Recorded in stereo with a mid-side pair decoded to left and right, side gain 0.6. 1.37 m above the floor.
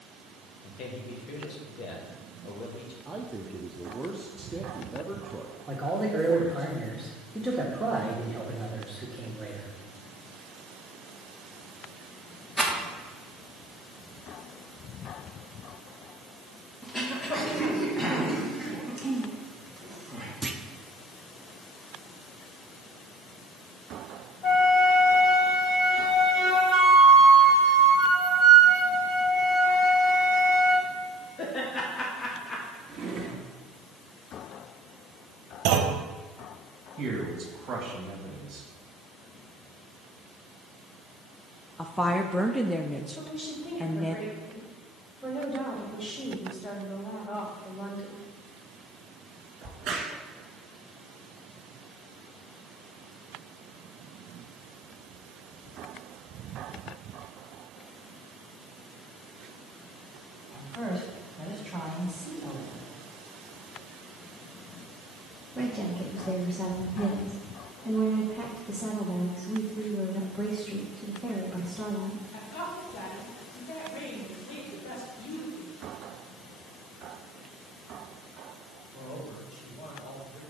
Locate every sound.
0.6 s a man speaking: 60° left, 1.3 m
3.0 s a man speaking: 10° right, 0.7 m
5.7 s a man speaking: 10° right, 1.5 m
12.6 s a rattle: 5° left, 1.3 m
16.8 s throat clearing: 20° left, 1.5 m
20.4 s a clunk: 15° right, 0.6 m
24.4 s a flute: 45° left, 2.5 m
31.4 s laughter: 35° left, 1.0 m
32.9 s a drawer: 35° right, 1.6 m
35.6 s a clunk: 65° right, 0.7 m
37.0 s a man speaking: 30° right, 1.4 m
41.8 s a woman speaking: 10° left, 0.5 m
43.2 s a woman speaking: 20° left, 2 m
49.6 s a crack: 45° right, 1.4 m
60.5 s a woman speaking: 10° right, 2.0 m
65.5 s a woman speaking: 10° left, 1.3 m
72.3 s a woman speaking: 65° left, 2 m
78.9 s a man speaking: 60° left, 3 m